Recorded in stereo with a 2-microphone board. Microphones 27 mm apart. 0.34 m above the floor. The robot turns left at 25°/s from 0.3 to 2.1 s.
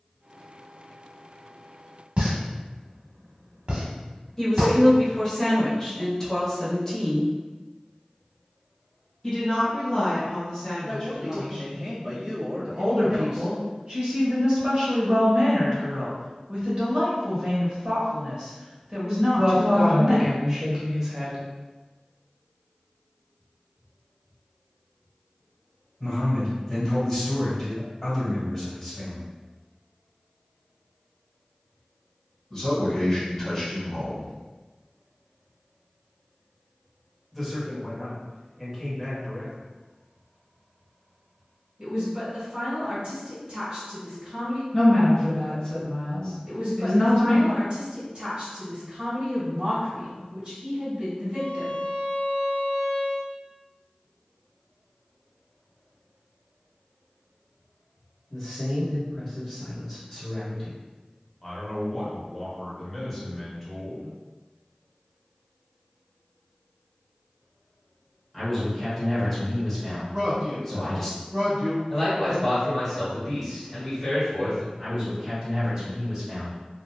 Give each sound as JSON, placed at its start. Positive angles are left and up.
{"t": 2.2, "sound": "a pop", "side_deg": -50, "distance_m": 0.9}
{"t": 4.4, "sound": "a woman speaking", "side_deg": 20, "distance_m": 0.9}
{"t": 9.2, "sound": "a woman speaking", "side_deg": 25, "distance_m": 1.5}
{"t": 10.8, "sound": "a man speaking", "side_deg": -25, "distance_m": 0.9}
{"t": 12.7, "sound": "a woman speaking", "side_deg": -35, "distance_m": 1.2}
{"t": 19.3, "sound": "a woman speaking", "side_deg": -20, "distance_m": 0.9}
{"t": 26.0, "sound": "a man speaking", "side_deg": 15, "distance_m": 1.8}
{"t": 32.5, "sound": "a man speaking", "side_deg": 15, "distance_m": 1.4}
{"t": 37.3, "sound": "a man speaking", "side_deg": 5, "distance_m": 0.9}
{"t": 41.8, "sound": "a woman speaking", "side_deg": -45, "distance_m": 1.7}
{"t": 44.7, "sound": "a woman speaking", "side_deg": 45, "distance_m": 1.9}
{"t": 46.5, "sound": "a woman speaking", "side_deg": -45, "distance_m": 1.7}
{"t": 51.3, "sound": "a violin", "side_deg": 70, "distance_m": 0.5}
{"t": 58.3, "sound": "a man speaking", "side_deg": 5, "distance_m": 1.5}
{"t": 61.4, "sound": "a man speaking", "side_deg": 15, "distance_m": 0.8}
{"t": 68.3, "sound": "a man speaking", "side_deg": 15, "distance_m": 1.1}
{"t": 70.1, "sound": "a man speaking", "side_deg": -30, "distance_m": 1.2}
{"t": 71.9, "sound": "a man speaking", "side_deg": 10, "distance_m": 1.7}
{"t": 74.8, "sound": "a man speaking", "side_deg": -20, "distance_m": 1.3}